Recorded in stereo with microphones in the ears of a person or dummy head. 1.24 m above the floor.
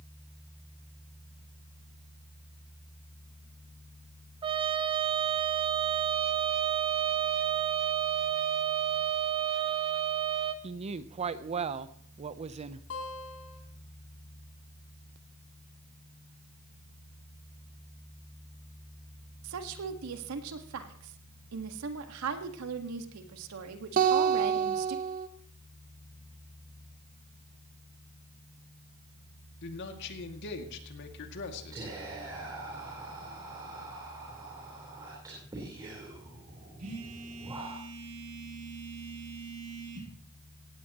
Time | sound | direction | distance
4.4 | a trumpet | 25° right (ahead or behind) | 0.9 m
10.6 | a woman speaking | 30° right (ahead or behind) | 0.8 m
12.9 | a guitar | 65° left (ahead or behind) | 2.5 m
19.4 | a woman speaking | 80° right | 1.7 m
24.0 | a guitar | 45° right (ahead or behind) | 1.1 m
29.6 | a man speaking | 65° left (ahead or behind) | 2.5 m
31.7 | whispering | 20° right (ahead or behind) | 4 m
36.8 | a phone buzzing | 45° right (ahead or behind) | 6.5 m